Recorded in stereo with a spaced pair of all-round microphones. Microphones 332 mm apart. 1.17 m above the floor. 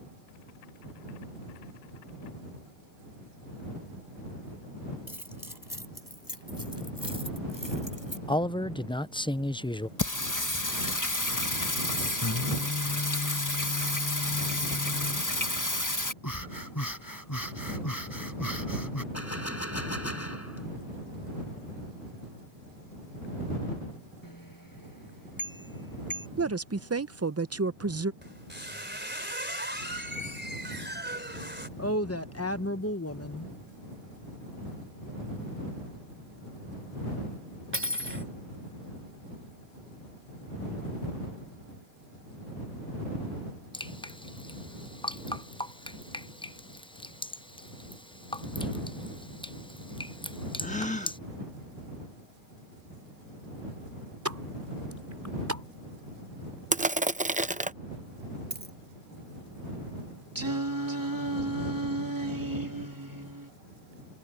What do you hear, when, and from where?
5.1 s keys jangling: 80° left; by 8.2 s 75° left (ahead or behind)
8.3 s a man speaking: 15° left (ahead or behind)
10.0 s singing: 65° left (ahead or behind)
16.2 s breathing: 80° left
19.1 s a gunshot: 45° left (ahead or behind)
24.2 s a bicycle bell: 90° left
26.4 s a woman speaking: 45° right (ahead or behind)
28.2 s a squeak: 35° right (ahead or behind)
31.8 s a woman speaking: 45° left (ahead or behind)
37.7 s cutlery clinking: 40° right (ahead or behind)
43.7 s dripping: 15° left (ahead or behind)
50.6 s a gasp: 20° left (ahead or behind)
54.2 s a pop: 60° right (ahead or behind)
56.7 s crushing: 25° right (ahead or behind)
58.5 s a dropped coin: 30° right (ahead or behind)
60.4 s singing: 85° right